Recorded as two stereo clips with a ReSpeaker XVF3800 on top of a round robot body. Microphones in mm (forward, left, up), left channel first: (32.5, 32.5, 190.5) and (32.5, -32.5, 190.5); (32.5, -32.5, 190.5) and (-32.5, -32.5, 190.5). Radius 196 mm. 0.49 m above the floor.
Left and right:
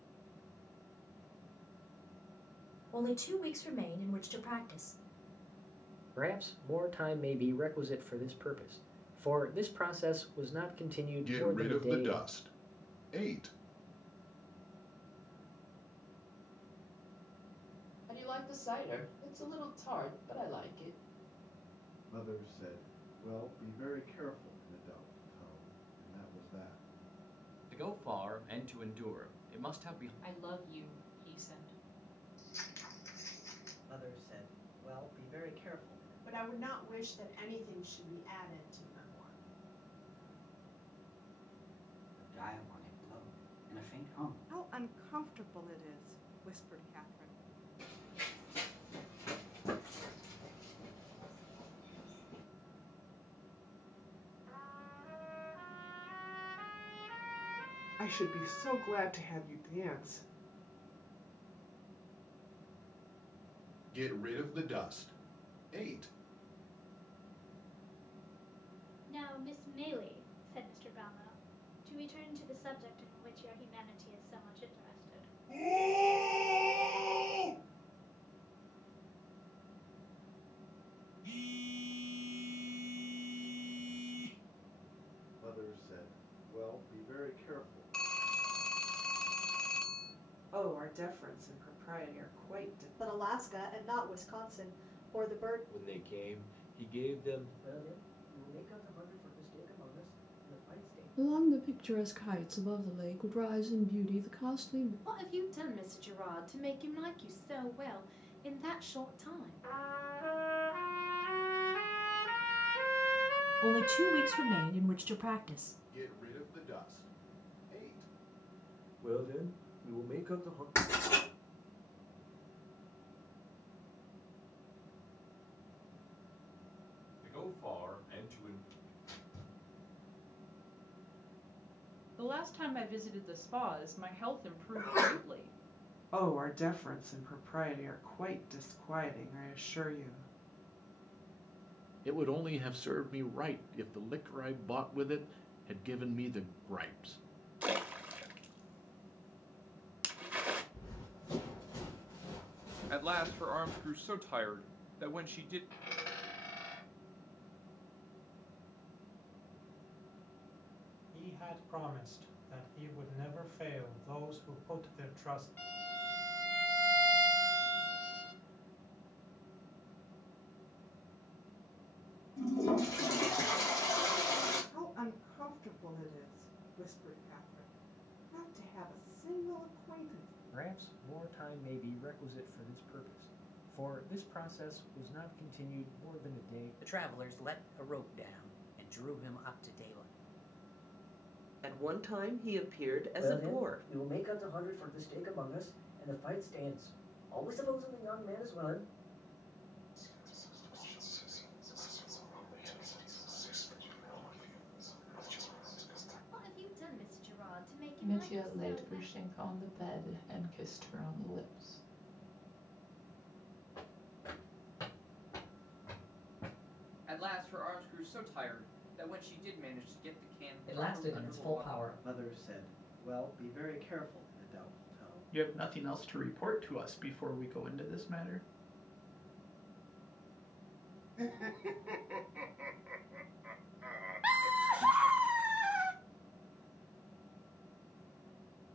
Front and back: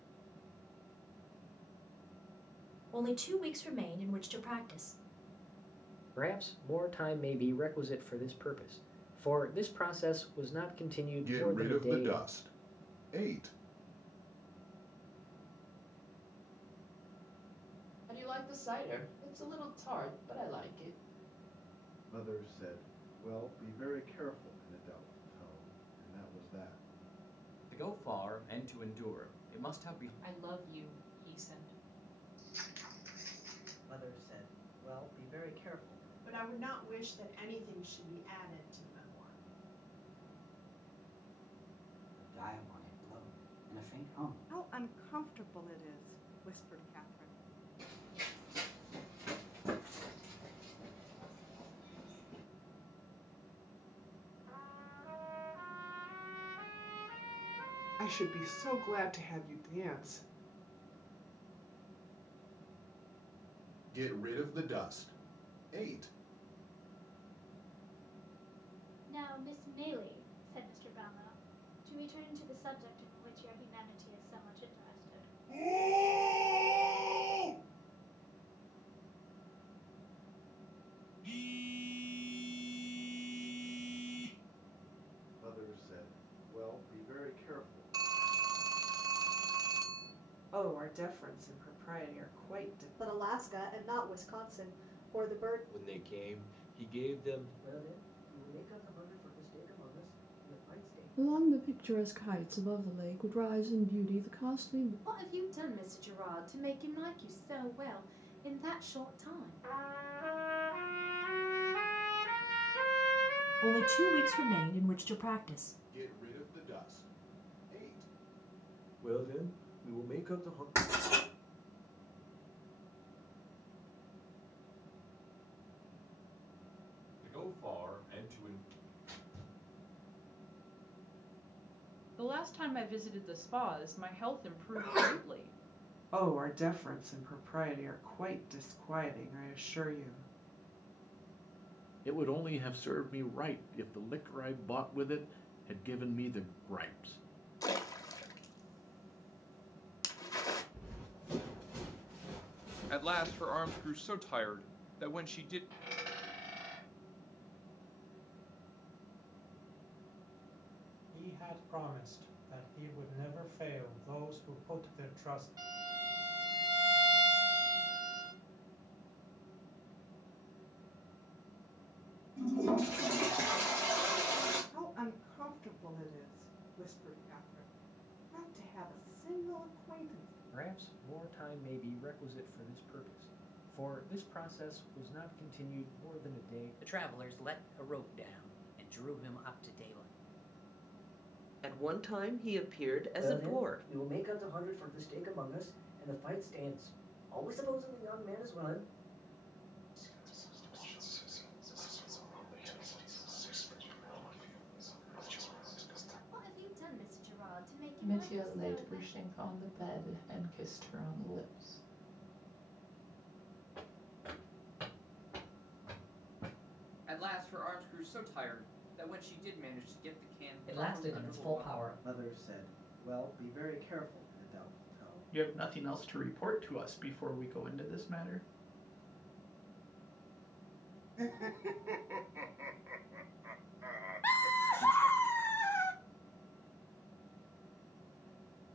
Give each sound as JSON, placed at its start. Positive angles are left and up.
{"t": 2.9, "sound": "a woman speaking", "azimuth_deg": 100, "distance_m": 1.5}
{"t": 6.2, "sound": "a man speaking", "azimuth_deg": -50, "distance_m": 1.1}
{"t": 11.2, "sound": "a man speaking", "azimuth_deg": 170, "distance_m": 0.9}
{"t": 18.1, "sound": "a woman speaking", "azimuth_deg": 125, "distance_m": 3.5}
{"t": 22.1, "sound": "a man speaking", "azimuth_deg": 100, "distance_m": 2.0}
{"t": 27.7, "sound": "a man speaking", "azimuth_deg": -30, "distance_m": 1.0}
{"t": 30.2, "sound": "a woman speaking", "azimuth_deg": 150, "distance_m": 1.2}
{"t": 32.4, "sound": "scissors", "azimuth_deg": 130, "distance_m": 1.0}
{"t": 33.9, "sound": "a man speaking", "azimuth_deg": -145, "distance_m": 1.8}
{"t": 36.2, "sound": "a woman speaking", "azimuth_deg": 130, "distance_m": 3.5}
{"t": 42.2, "sound": "a man speaking", "azimuth_deg": 160, "distance_m": 2.5}
{"t": 44.5, "sound": "a woman speaking", "azimuth_deg": -35, "distance_m": 0.8}
{"t": 47.8, "sound": "running footsteps", "azimuth_deg": 175, "distance_m": 1.4}
{"t": 54.5, "sound": "a trumpet", "azimuth_deg": 180, "distance_m": 2.5}
{"t": 58.0, "sound": "a woman speaking", "azimuth_deg": 85, "distance_m": 1.0}
{"t": 63.9, "sound": "a man speaking", "azimuth_deg": -160, "distance_m": 1.8}
{"t": 69.1, "sound": "a woman speaking", "azimuth_deg": 180, "distance_m": 2.0}
{"t": 75.5, "sound": "a scream", "azimuth_deg": 170, "distance_m": 2.5}
{"t": 81.2, "sound": "a phone buzzing", "azimuth_deg": 105, "distance_m": 3.0}
{"t": 85.4, "sound": "a man speaking", "azimuth_deg": 115, "distance_m": 1.9}
{"t": 87.9, "sound": "a phone ringing", "azimuth_deg": 170, "distance_m": 0.5}
{"t": 90.5, "sound": "a woman speaking", "azimuth_deg": -120, "distance_m": 1.2}
{"t": 93.0, "sound": "a woman speaking", "azimuth_deg": -175, "distance_m": 2.0}
{"t": 95.7, "sound": "a man speaking", "azimuth_deg": 80, "distance_m": 1.1}
{"t": 97.6, "sound": "a man speaking", "azimuth_deg": -160, "distance_m": 1.9}
{"t": 101.2, "sound": "a woman speaking", "azimuth_deg": -165, "distance_m": 0.7}
{"t": 105.0, "sound": "a woman speaking", "azimuth_deg": -175, "distance_m": 1.5}
{"t": 109.6, "sound": "a trumpet", "azimuth_deg": 145, "distance_m": 3.0}
{"t": 113.6, "sound": "a woman speaking", "azimuth_deg": -35, "distance_m": 1.4}
{"t": 115.9, "sound": "a man speaking", "azimuth_deg": 150, "distance_m": 2.5}
{"t": 119.0, "sound": "a man speaking", "azimuth_deg": -85, "distance_m": 1.3}
{"t": 120.8, "sound": "writing", "azimuth_deg": 140, "distance_m": 3.5}
{"t": 127.2, "sound": "a man speaking", "azimuth_deg": 145, "distance_m": 3.5}
{"t": 128.7, "sound": "tearing paper", "azimuth_deg": 125, "distance_m": 1.1}
{"t": 132.2, "sound": "a woman speaking", "azimuth_deg": -125, "distance_m": 1.0}
{"t": 134.8, "sound": "a sneeze", "azimuth_deg": 105, "distance_m": 1.7}
{"t": 136.1, "sound": "a woman speaking", "azimuth_deg": 135, "distance_m": 1.2}
{"t": 142.1, "sound": "a man speaking", "azimuth_deg": -25, "distance_m": 0.7}
{"t": 147.6, "sound": "a splash", "azimuth_deg": -25, "distance_m": 0.7}
{"t": 150.7, "sound": "running footsteps", "azimuth_deg": 105, "distance_m": 1.7}
{"t": 152.9, "sound": "a man speaking", "azimuth_deg": -65, "distance_m": 0.7}
{"t": 155.7, "sound": "a dropped coin", "azimuth_deg": 145, "distance_m": 3.0}
{"t": 161.1, "sound": "a man speaking", "azimuth_deg": -175, "distance_m": 2.5}
{"t": 165.6, "sound": "a violin", "azimuth_deg": 155, "distance_m": 1.4}
{"t": 172.4, "sound": "a toilet flushing", "azimuth_deg": 125, "distance_m": 1.1}
{"t": 174.7, "sound": "a woman speaking", "azimuth_deg": 85, "distance_m": 1.9}
{"t": 180.5, "sound": "a man speaking", "azimuth_deg": 60, "distance_m": 0.9}
{"t": 186.8, "sound": "a man speaking", "azimuth_deg": 60, "distance_m": 0.9}
{"t": 191.6, "sound": "a woman speaking", "azimuth_deg": -100, "distance_m": 1.0}
{"t": 193.2, "sound": "a man speaking", "azimuth_deg": 130, "distance_m": 3.5}
{"t": 200.0, "sound": "whispering", "azimuth_deg": 95, "distance_m": 1.8}
{"t": 206.3, "sound": "a woman speaking", "azimuth_deg": 165, "distance_m": 1.9}
{"t": 208.0, "sound": "a woman speaking", "azimuth_deg": 175, "distance_m": 2.5}
{"t": 213.8, "sound": "footsteps", "azimuth_deg": 120, "distance_m": 3.0}
{"t": 217.1, "sound": "a man speaking", "azimuth_deg": -145, "distance_m": 1.2}
{"t": 220.7, "sound": "a man speaking", "azimuth_deg": 115, "distance_m": 2.5}
{"t": 222.0, "sound": "a man speaking", "azimuth_deg": -170, "distance_m": 1.3}
{"t": 225.3, "sound": "a man speaking", "azimuth_deg": 45, "distance_m": 1.4}
{"t": 231.2, "sound": "laughter", "azimuth_deg": -145, "distance_m": 1.1}
{"t": 234.2, "sound": "laughter", "azimuth_deg": -30, "distance_m": 1.2}